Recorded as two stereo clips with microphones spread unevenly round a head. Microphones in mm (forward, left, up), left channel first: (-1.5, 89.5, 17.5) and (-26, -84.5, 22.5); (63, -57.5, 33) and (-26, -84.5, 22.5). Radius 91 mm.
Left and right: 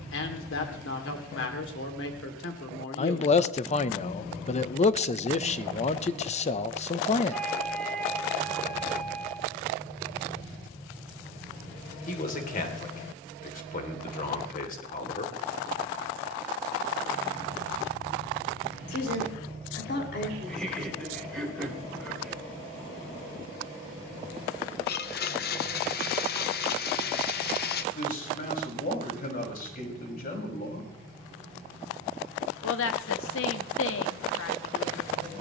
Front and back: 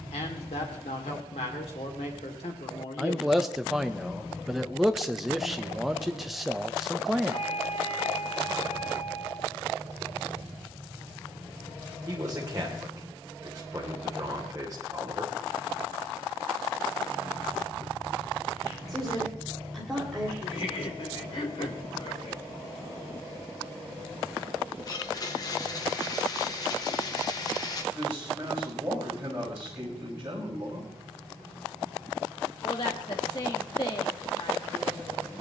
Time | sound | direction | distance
0.1 | a man speaking | 60° left | 2.5 m
3.0 | a man speaking | 115° left | 0.7 m
7.3 | a flute | 5° right | 3 m
12.1 | a man speaking | 125° left | 3 m
18.9 | a woman speaking | 110° left | 5.5 m
20.4 | laughter | 5° right | 3 m
24.9 | a blender | 70° left | 1.0 m
27.9 | a man speaking | 125° left | 5.5 m
32.6 | a woman speaking | 80° left | 1.3 m